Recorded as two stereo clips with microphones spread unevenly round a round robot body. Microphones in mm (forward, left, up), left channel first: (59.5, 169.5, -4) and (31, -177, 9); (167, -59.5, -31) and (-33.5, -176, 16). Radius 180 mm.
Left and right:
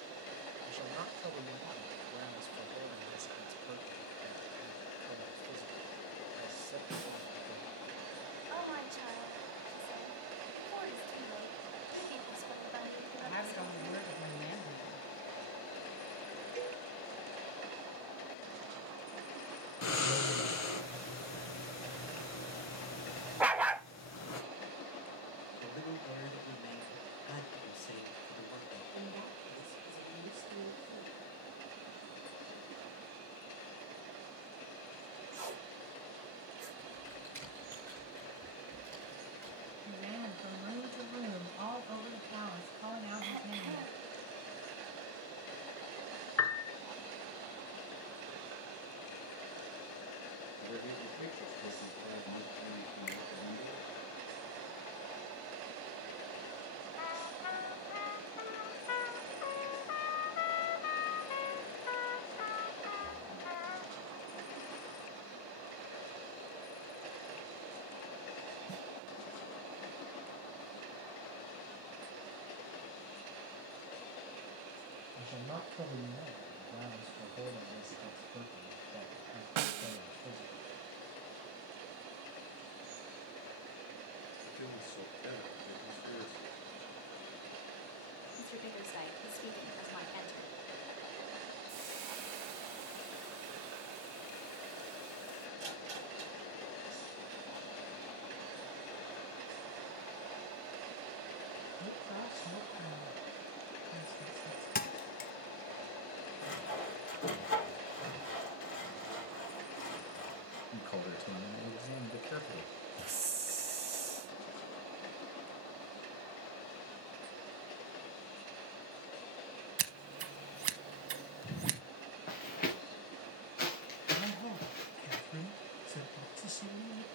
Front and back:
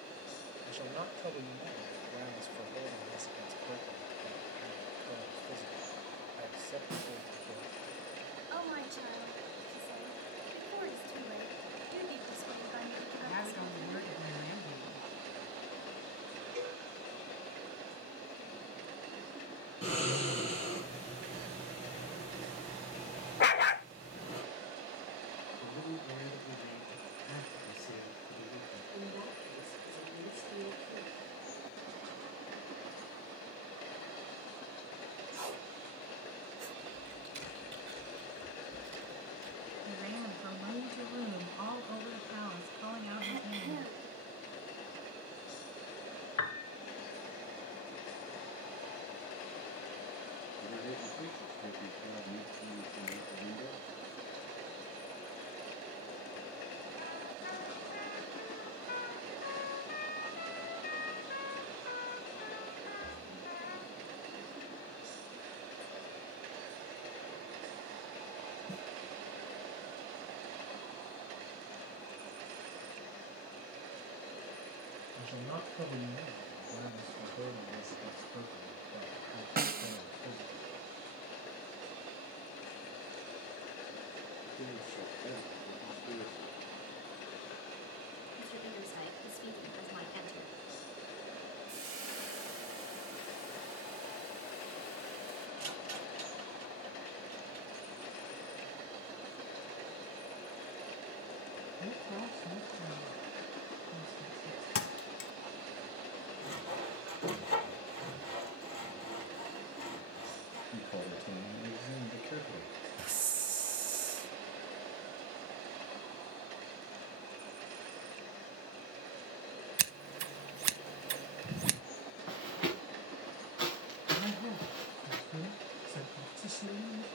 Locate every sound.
0.6 s a man speaking: 100° right, 1.0 m
6.9 s a snare drum: 175° left, 4.5 m
8.5 s a woman speaking: 105° right, 1.9 m
13.2 s a woman speaking: 35° left, 2.5 m
16.6 s a cowbell: 150° right, 7 m
19.8 s snoring: 135° left, 2.5 m
23.4 s a dog barking: 10° right, 0.6 m
25.6 s a man speaking: 70° left, 4 m
28.9 s a woman speaking: 135° right, 6.5 m
35.3 s tape being pulled: 165° right, 4.5 m
36.8 s typing on a keyboard: 170° left, 5.5 m
39.9 s a woman speaking: 165° right, 1.8 m
43.2 s throat clearing: 105° right, 1.5 m
46.4 s a piano: 35° left, 1.7 m
50.6 s a man speaking: 90° left, 5 m
53.1 s a finger snap: 55° left, 4 m
57.0 s a trumpet: 75° left, 0.8 m
63.0 s a splash: 150° right, 1.2 m
68.7 s a snare drum: 135° left, 4.5 m
75.2 s a man speaking: 170° right, 1.9 m
79.6 s a snare drum: 90° right, 0.8 m
84.5 s a man speaking: 105° left, 4.5 m
88.4 s a woman speaking: 50° left, 2 m
91.7 s frying: 130° right, 2 m
95.6 s a rattle: 155° right, 8 m
101.8 s a woman speaking: 120° left, 1.6 m
104.8 s a thud: 20° left, 1.1 m
106.4 s sawing: 145° left, 5 m
110.7 s a man speaking: 70° left, 1.7 m
113.0 s a hiss: 170° right, 1.7 m
119.8 s scissors: 150° right, 0.8 m
121.4 s footsteps: 155° left, 3 m; by 125.2 s 150° left, 5 m
124.2 s a man speaking: 150° left, 2.5 m